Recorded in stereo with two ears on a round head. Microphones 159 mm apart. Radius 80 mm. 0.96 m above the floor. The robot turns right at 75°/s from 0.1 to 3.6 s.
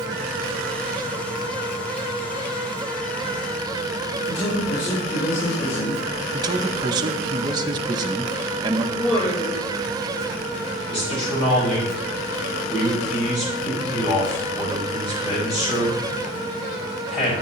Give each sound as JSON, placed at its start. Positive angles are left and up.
{"t": 4.3, "sound": "a man speaking", "side_deg": 45, "distance_m": 4.0}
{"t": 6.3, "sound": "a man speaking", "side_deg": -25, "distance_m": 0.7}
{"t": 8.9, "sound": "a woman speaking", "side_deg": 20, "distance_m": 3.0}
{"t": 10.9, "sound": "a man speaking", "side_deg": 40, "distance_m": 4.5}